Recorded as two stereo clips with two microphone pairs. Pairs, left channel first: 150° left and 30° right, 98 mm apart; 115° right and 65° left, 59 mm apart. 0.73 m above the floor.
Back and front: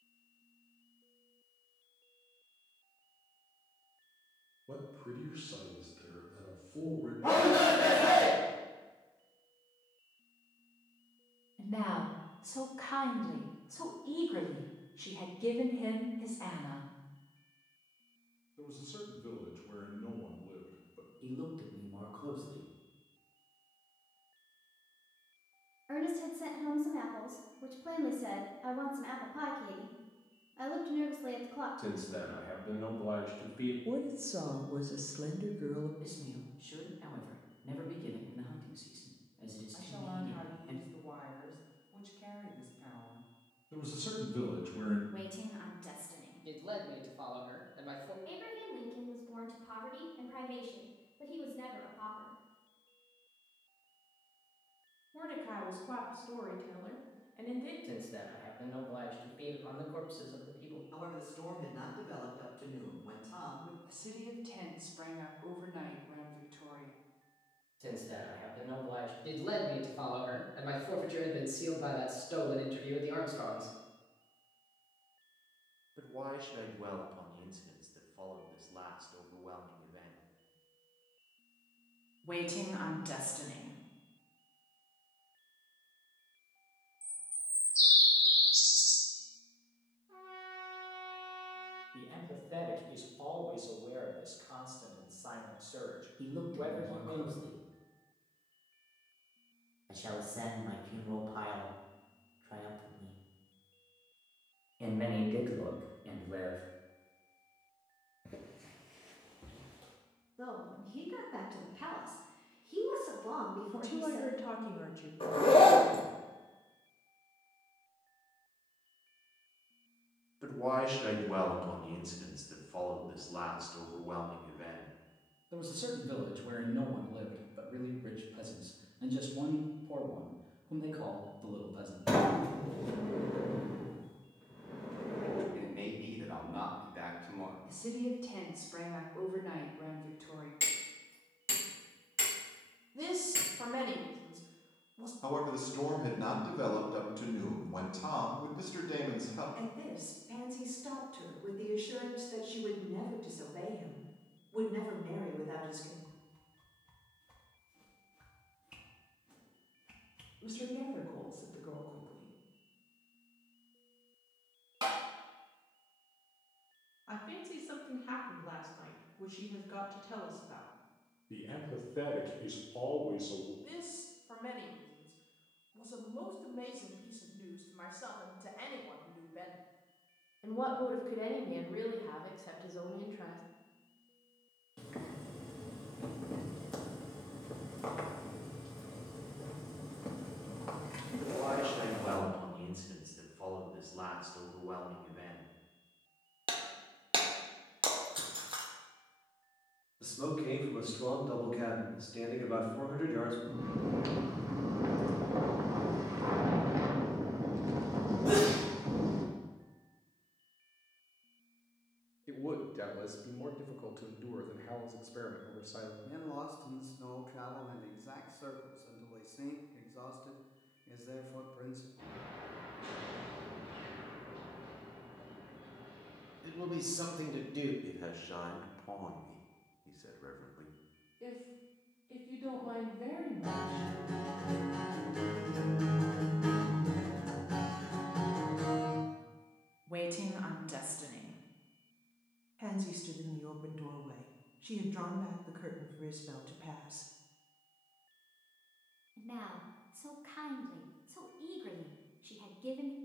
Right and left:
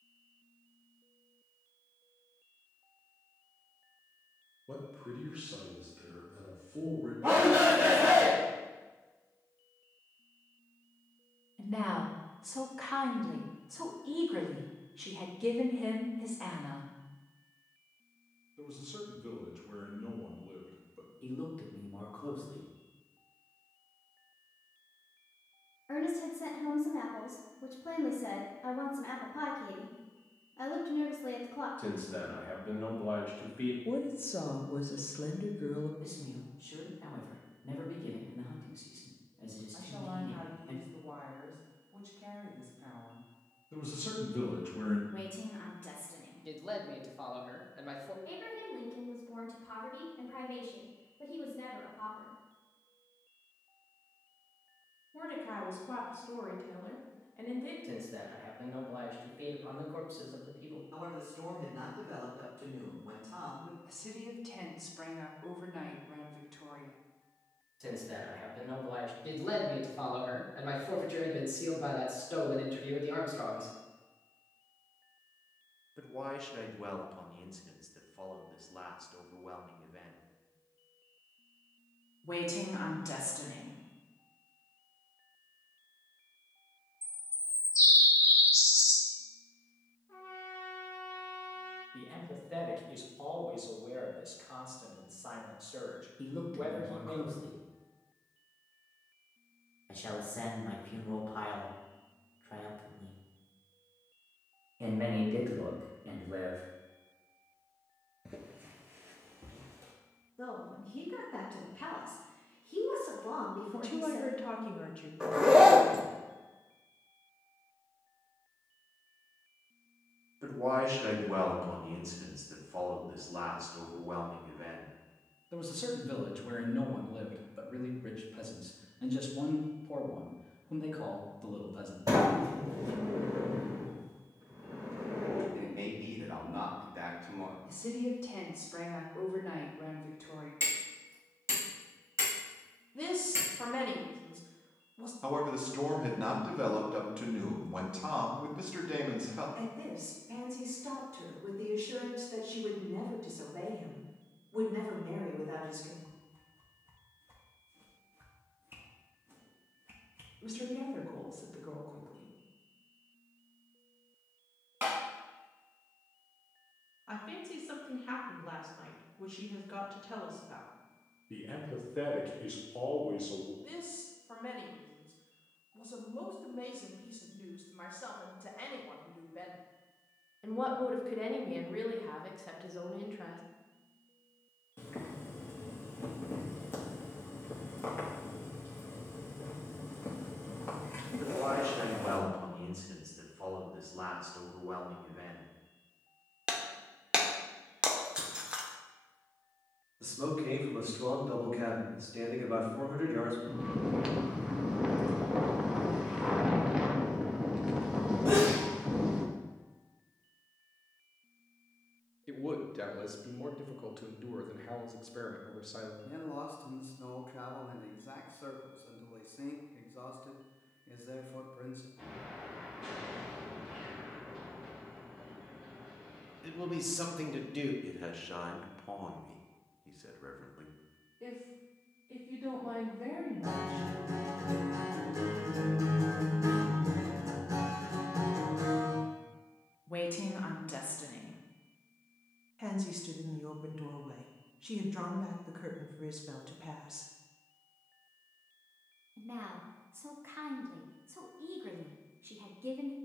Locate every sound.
4.7 s a man speaking: 40° right, 0.7 m; by 7.1 s 50° left, 1.4 m
7.2 s a shout: 100° left, 0.9 m
11.6 s a woman speaking: 155° left, 1.2 m
18.6 s a man speaking: 135° left, 1.1 m
21.2 s a man speaking: 55° right, 1.0 m
25.9 s a woman speaking: 95° right, 0.8 m
31.8 s a man speaking: 165° right, 1.2 m
33.9 s a woman speaking: 85° right, 0.5 m
36.0 s a man speaking: 130° right, 1.6 m
39.7 s a woman speaking: 60° left, 1.7 m
43.7 s a man speaking: 150° right, 1.0 m
45.1 s a woman speaking: 140° right, 0.7 m
46.5 s a man speaking: 25° right, 0.7 m
48.2 s a woman speaking: 145° right, 1.1 m
55.1 s a woman speaking: 145° right, 1.1 m
57.8 s a man speaking: 90° left, 1.4 m
60.9 s a man speaking: 90° left, 1.1 m
63.9 s a woman speaking: 25° right, 1.1 m
67.8 s a man speaking: 15° right, 2 m
69.2 s a man speaking: 175° right, 1.5 m
76.0 s a man speaking: 30° right, 0.6 m
82.2 s a woman speaking: 130° right, 1.0 m
87.0 s a bird: 145° right, 1.4 m
90.1 s a trumpet: 70° right, 0.8 m
91.9 s a man speaking: 10° right, 1.1 m
96.2 s a man speaking: 35° right, 0.8 m
99.9 s a man speaking: 60° right, 1.1 m
104.8 s a man speaking: 45° left, 0.8 m
108.2 s footsteps: 115° left, 0.7 m; by 109.9 s 45° left, 1.4 m
110.4 s a woman speaking: 85° right, 0.9 m
113.7 s a woman speaking: 175° right, 0.6 m
115.2 s a zipper: 140° left, 0.6 m
120.4 s a man speaking: 55° left, 1.1 m
125.5 s a man speaking: 40° right, 0.9 m
132.1 s a sliding door: 65° left, 1.4 m
135.5 s a man speaking: 45° left, 1.1 m
137.7 s a woman speaking: 145° right, 1.7 m
140.6 s hammering: 35° left, 2 m
142.9 s a woman speaking: 55° right, 0.9 m
145.2 s a man speaking: 130° left, 0.9 m
149.6 s a woman speaking: 40° left, 1.9 m
156.1 s a whoosh: 45° left, 0.7 m
160.4 s a woman speaking: 160° left, 1.6 m
164.8 s tapping: 15° left, 1.2 m
167.1 s a woman speaking: 175° left, 1.1 m
171.3 s a man speaking: straight behind, 0.7 m
173.6 s a woman speaking: 155° right, 0.9 m
180.4 s a woman speaking: 160° left, 0.7 m
184.8 s boiling: 130° right, 1.0 m
191.2 s a man speaking: 40° left, 1.9 m
196.5 s breaking glass: 5° right, 0.5 m
200.0 s a man speaking: 80° left, 1.2 m
203.5 s snoring: straight ahead, 0.5 m
208.2 s a sneeze: 25° left, 1.5 m
212.3 s a man speaking: 165° left, 0.6 m
216.0 s a man speaking: 155° right, 0.7 m
222.0 s an explosion: 15° right, 1.3 m
226.4 s a man speaking: 20° right, 0.6 m
227.8 s a man speaking: 160° left, 0.5 m
231.2 s a woman speaking: 35° left, 1.9 m
233.4 s a guitar: 50° left, 0.6 m
239.9 s a woman speaking: 85° right, 0.6 m
242.6 s a woman speaking: 10° left, 0.5 m
249.2 s a woman speaking: 35° left, 0.6 m